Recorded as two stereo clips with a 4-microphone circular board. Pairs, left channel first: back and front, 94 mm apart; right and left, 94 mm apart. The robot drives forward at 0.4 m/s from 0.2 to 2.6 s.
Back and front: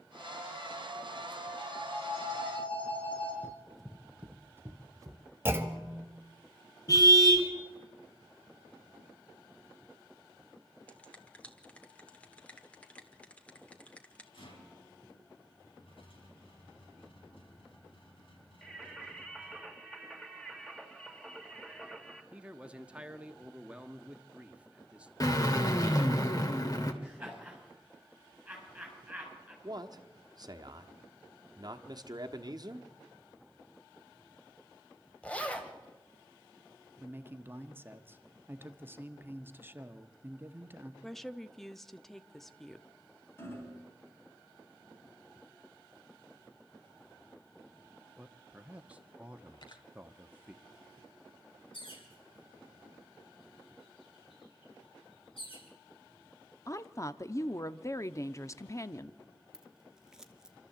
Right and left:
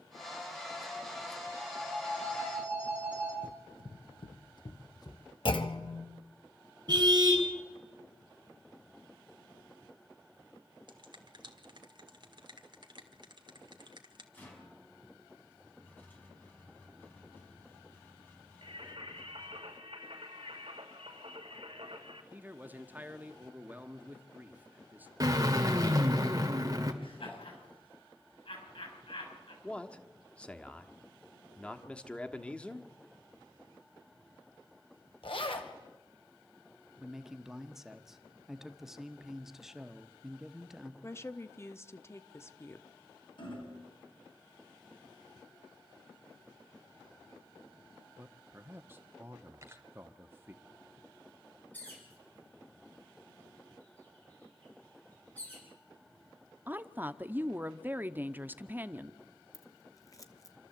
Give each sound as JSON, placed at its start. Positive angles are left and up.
{"t": 1.6, "sound": "a phone ringing", "azimuth_deg": -160, "distance_m": 6.0}
{"t": 3.4, "sound": "running footsteps", "azimuth_deg": -105, "distance_m": 1.5}
{"t": 5.5, "sound": "a clunk", "azimuth_deg": -65, "distance_m": 1.4}
{"t": 6.9, "sound": "a car horn", "azimuth_deg": 130, "distance_m": 3.0}
{"t": 10.9, "sound": "a finger snap", "azimuth_deg": 105, "distance_m": 1.6}
{"t": 14.3, "sound": "a rattle", "azimuth_deg": -160, "distance_m": 4.5}
{"t": 18.6, "sound": "singing", "azimuth_deg": 95, "distance_m": 2.5}
{"t": 22.3, "sound": "a man speaking", "azimuth_deg": 55, "distance_m": 1.1}
{"t": 25.2, "sound": "a drill", "azimuth_deg": 135, "distance_m": 1.9}
{"t": 27.0, "sound": "laughter", "azimuth_deg": -80, "distance_m": 7.5}
{"t": 29.6, "sound": "a man speaking", "azimuth_deg": -15, "distance_m": 1.1}
{"t": 35.2, "sound": "a zipper", "azimuth_deg": -105, "distance_m": 2.0}
{"t": 37.0, "sound": "a man speaking", "azimuth_deg": 10, "distance_m": 0.9}
{"t": 41.0, "sound": "a woman speaking", "azimuth_deg": -95, "distance_m": 0.7}
{"t": 43.4, "sound": "hammering", "azimuth_deg": -120, "distance_m": 2.5}
{"t": 48.2, "sound": "a man speaking", "azimuth_deg": 60, "distance_m": 0.7}
{"t": 49.5, "sound": "cutlery clinking", "azimuth_deg": 145, "distance_m": 1.7}
{"t": 51.7, "sound": "a bird", "azimuth_deg": -165, "distance_m": 6.5}
{"t": 56.7, "sound": "a woman speaking", "azimuth_deg": 150, "distance_m": 0.7}
{"t": 59.5, "sound": "scissors", "azimuth_deg": -80, "distance_m": 1.1}